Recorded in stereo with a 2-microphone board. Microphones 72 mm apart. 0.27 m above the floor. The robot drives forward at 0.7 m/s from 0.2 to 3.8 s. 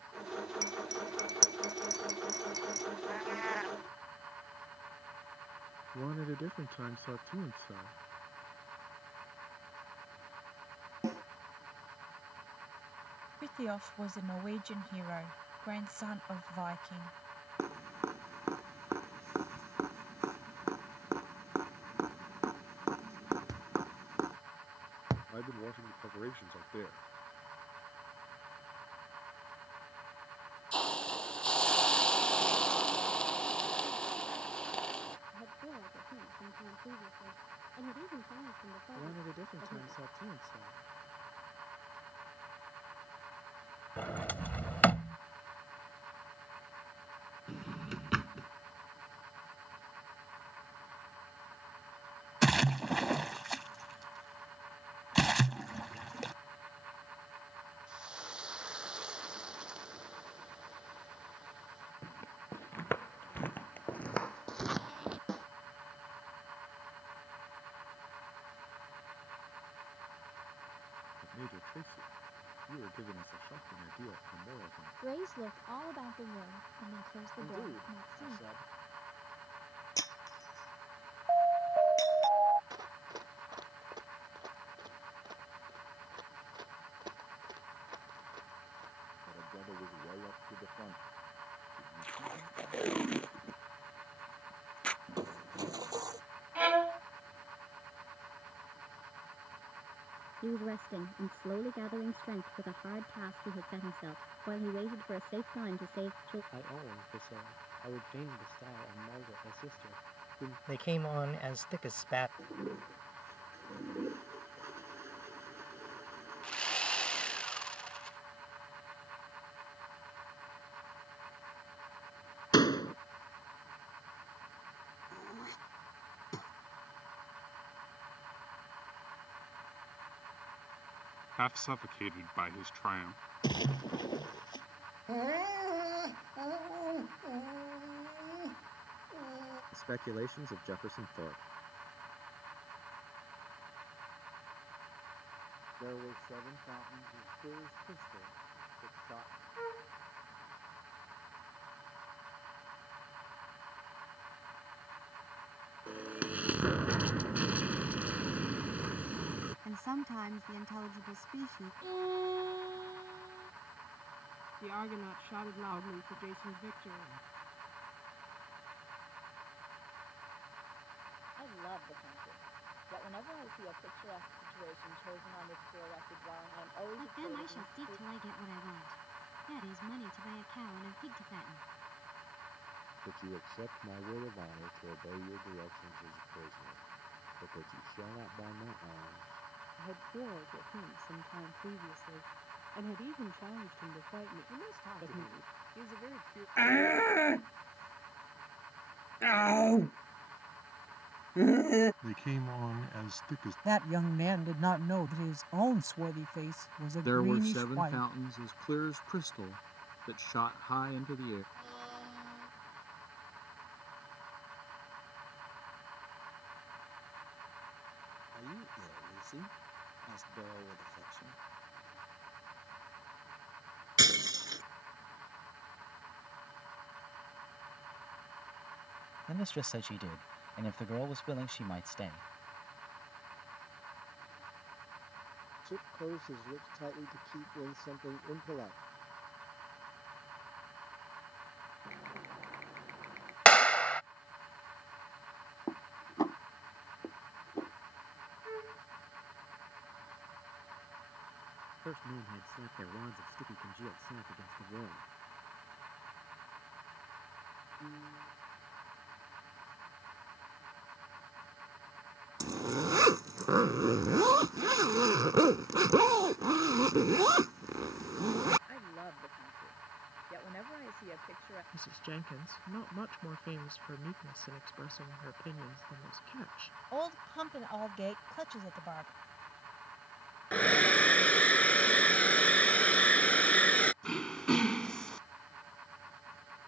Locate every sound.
0.6 s cutlery clinking: 65° right (ahead or behind); by 2.9 s 60° right (ahead or behind)
3.1 s a cat meowing: centre (ahead or behind)
5.9 s a man speaking: 25° right (ahead or behind)
11.0 s a snare drum: 45° right (ahead or behind)
13.4 s a woman speaking: 10° right (ahead or behind)
17.6 s dripping: 40° right (ahead or behind)
23.5 s a thud: 55° right (ahead or behind)
25.3 s a man speaking: 25° left (ahead or behind)
30.7 s a hiss: 15° left (ahead or behind)
35.3 s a woman speaking: 5° right (ahead or behind)
39.0 s a man speaking: 55° right (ahead or behind)
44.0 s a sliding door: 25° left (ahead or behind)
47.5 s a drawer: 5° right (ahead or behind)
52.4 s a splash: centre (ahead or behind)
57.9 s frying: 10° right (ahead or behind)
62.0 s footsteps: 35° left (ahead or behind); by 65.2 s 20° right (ahead or behind)
65.3 s a snare drum: 5° left (ahead or behind)
71.2 s a man speaking: 25° left (ahead or behind)
75.0 s a woman speaking: 5° right (ahead or behind)
77.4 s a man speaking: 10° left (ahead or behind)
80.0 s breaking glass: 50° left (ahead or behind)
81.3 s an alarm: 40° right (ahead or behind)
82.7 s running footsteps: 60° right (ahead or behind); by 89.0 s 75° right (ahead or behind)
89.3 s a man speaking: 10° left (ahead or behind)
92.0 s tape being pulled: 15° left (ahead or behind)
95.1 s crushing: 60° right (ahead or behind)
96.5 s a violin: 20° right (ahead or behind)
100.4 s a woman speaking: 25° right (ahead or behind)
106.5 s a man speaking: 20° left (ahead or behind)
110.7 s a man speaking: 15° left (ahead or behind)
112.4 s a toilet flushing: 35° right (ahead or behind)
116.4 s sawing: 15° left (ahead or behind)
122.5 s a door slam: 70° left (ahead or behind)
125.1 s throat clearing: 55° left (ahead or behind)
131.4 s a man speaking: 10° left (ahead or behind)
133.4 s a splash: 80° left
135.1 s crying: 65° right (ahead or behind)
139.7 s a man speaking: 45° right (ahead or behind)
145.8 s a man speaking: 40° right (ahead or behind)
149.6 s a flute: 30° left (ahead or behind)
155.9 s an explosion: 20° right (ahead or behind)
159.7 s a woman speaking: 40° right (ahead or behind)
161.8 s a violin: 55° right (ahead or behind)
164.6 s a woman speaking: 25° right (ahead or behind)
171.4 s a woman speaking: 25° left (ahead or behind)
177.0 s a woman speaking: 10° left (ahead or behind)
183.1 s a man speaking: 75° right (ahead or behind)
189.8 s a woman speaking: 35° right (ahead or behind)
194.5 s a man speaking: 15° right (ahead or behind)
196.6 s a shout: 35° left (ahead or behind)
202.0 s a man speaking: 10° left (ahead or behind)
203.7 s a woman speaking: 45° right (ahead or behind)
207.1 s a man speaking: 60° left (ahead or behind)
211.5 s a blender: 5° right (ahead or behind)
218.3 s a man speaking: 55° right (ahead or behind)
224.0 s breaking glass: 60° right (ahead or behind)
229.3 s a man speaking: 10° left (ahead or behind)
235.7 s a man speaking: 5° left (ahead or behind)
241.8 s typing on a keyboard: 35° right (ahead or behind)
243.4 s a clap: 20° left (ahead or behind)
245.7 s dishes clattering: 60° left (ahead or behind)
247.0 s dishes clattering: 40° left (ahead or behind)
248.4 s a flute: 45° right (ahead or behind)
251.8 s a man speaking: 35° right (ahead or behind)
257.8 s a piano: 10° left (ahead or behind)
262.4 s a zipper: 55° right (ahead or behind)
268.7 s a woman speaking: 30° left (ahead or behind)
271.7 s a woman speaking: 20° left (ahead or behind)
276.9 s a woman speaking: 10° left (ahead or behind)
280.5 s a hair dryer: 20° left (ahead or behind)
284.0 s throat clearing: 10° left (ahead or behind)